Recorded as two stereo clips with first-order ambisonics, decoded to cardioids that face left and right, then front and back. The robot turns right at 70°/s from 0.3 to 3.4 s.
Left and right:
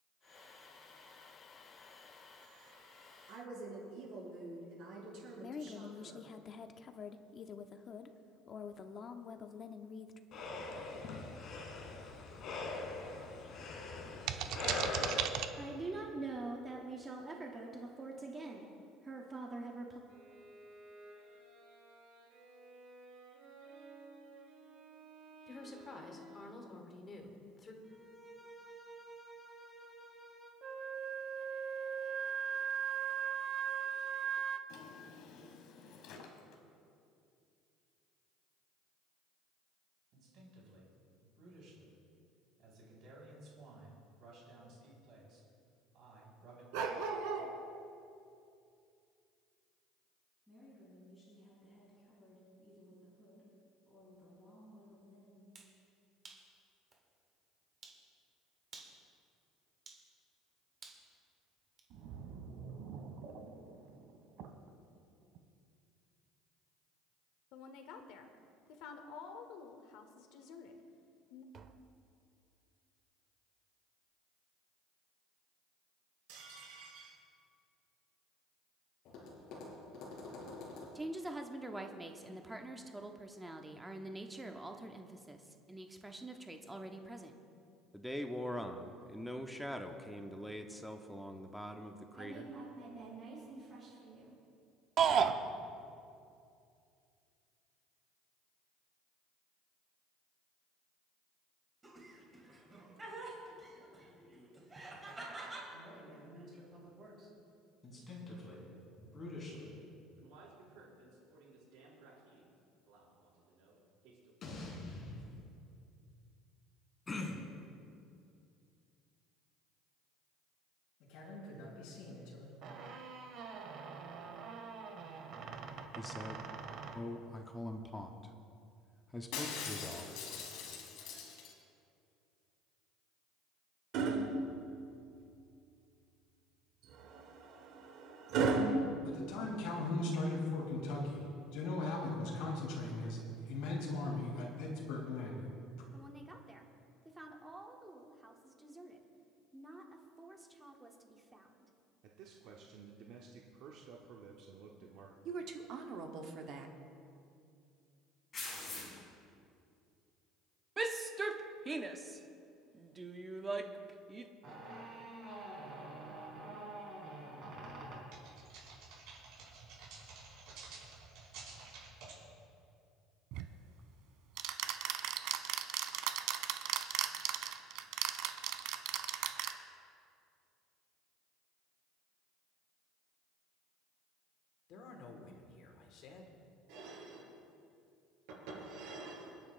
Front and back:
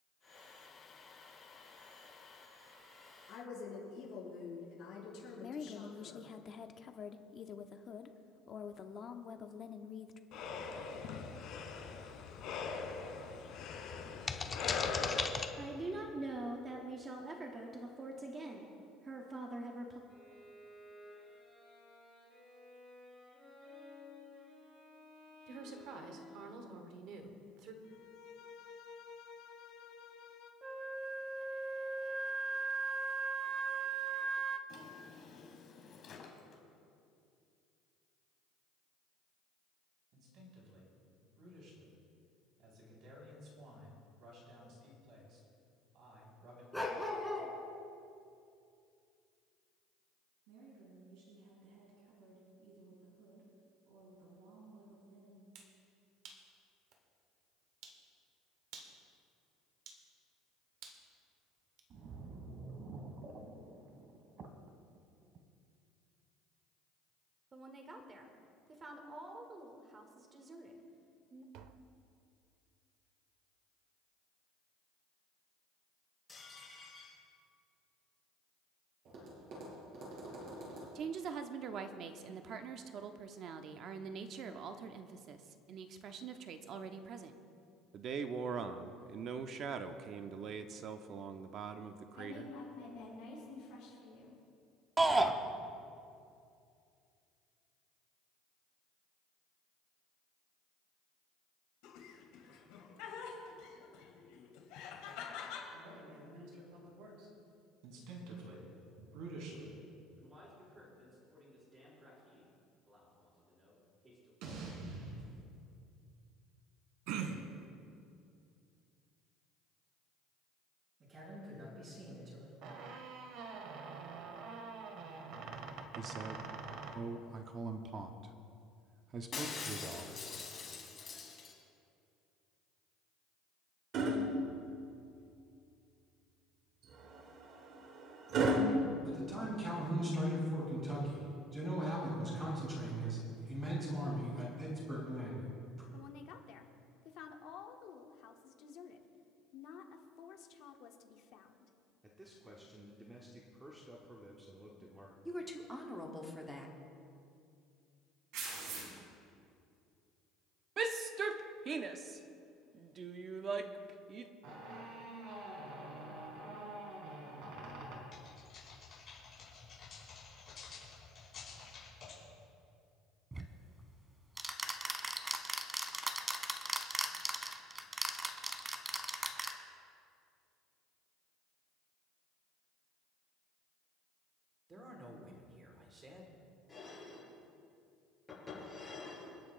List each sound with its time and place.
3.3 s a woman speaking: 55° right, 6 m; by 6.3 s 45° right, 6 m
5.4 s a woman speaking: 45° left, 0.7 m
10.3 s breathing: 40° left, 1.6 m
14.3 s typing on a keyboard: 70° right, 0.7 m
15.6 s a woman speaking: 140° right, 1.0 m
20.1 s a violin: 115° right, 5.5 m
25.5 s a woman speaking: 160° left, 1.6 m
27.8 s a violin: 5° right, 2 m
30.6 s a flute: 115° right, 0.7 m
34.7 s a drawer: 55° left, 1.7 m
40.1 s a man speaking: 135° right, 5 m
46.7 s a dog barking: 90° right, 1.7 m
50.5 s a woman speaking: straight behind, 4 m
55.5 s a finger snap: 155° right, 1.7 m
61.9 s a splash: 125° right, 1.3 m
67.5 s a woman speaking: 110° left, 1.4 m
71.5 s tapping: 150° right, 0.6 m
76.3 s dishes clattering: 80° right, 4.5 m
79.0 s tapping: 130° left, 5 m
81.0 s a woman speaking: 170° right, 0.7 m
87.9 s a man speaking: straight behind, 0.7 m
92.2 s a woman speaking: 25° right, 5.5 m
95.0 s a shout: 110° right, 0.7 m
101.8 s laughter: 15° right, 3 m
105.7 s a man speaking: 150° right, 5.5 m
107.8 s a man speaking: 160° left, 4.5 m
110.2 s a man speaking: 110° right, 6 m
114.4 s an explosion: 145° left, 3 m
117.1 s throat clearing: 165° left, 1.4 m
121.0 s a man speaking: 120° left, 5.5 m
122.6 s a squeak: 140° right, 1.1 m
126.0 s a man speaking: 165° left, 0.8 m
129.3 s breaking glass: 65° left, 2.5 m
133.9 s hammering: 130° right, 1.2 m
139.1 s a man speaking: 105° left, 3.5 m
145.9 s a woman speaking: 10° right, 1.2 m
152.0 s a man speaking: 100° right, 1.1 m
155.2 s a woman speaking: 95° right, 1.2 m
158.3 s tearing paper: 160° left, 5 m
160.8 s a shout: 150° right, 0.7 m
164.4 s a squeak: 150° right, 3.5 m
168.1 s typing on a keyboard: 60° right, 6 m
173.3 s ticking: 105° right, 0.8 m
184.7 s a man speaking: 115° left, 2.0 m
186.7 s dishes clattering: 80° right, 6 m